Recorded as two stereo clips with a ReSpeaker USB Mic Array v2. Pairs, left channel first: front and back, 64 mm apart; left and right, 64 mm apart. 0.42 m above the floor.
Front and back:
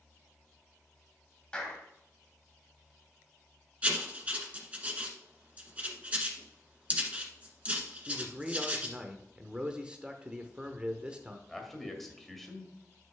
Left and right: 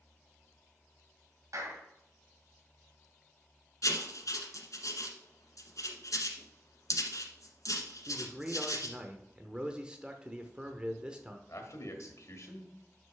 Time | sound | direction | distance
1.5 | a clap | 70° right | 2 m
3.8 | writing | 115° left | 1.4 m
8.1 | a man speaking | 135° right | 0.8 m
11.5 | a man speaking | 85° left | 1.7 m